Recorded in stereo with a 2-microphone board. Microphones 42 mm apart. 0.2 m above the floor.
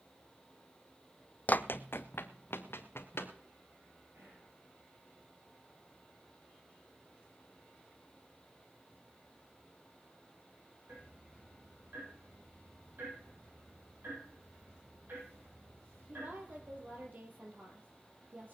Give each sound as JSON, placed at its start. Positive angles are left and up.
{"t": 1.5, "sound": "running footsteps", "side_deg": 40, "distance_m": 0.5}
{"t": 4.1, "sound": "whispering", "side_deg": -75, "distance_m": 5.5}
{"t": 10.9, "sound": "ticking", "side_deg": -65, "distance_m": 9.0}
{"t": 16.1, "sound": "a woman speaking", "side_deg": -50, "distance_m": 4.5}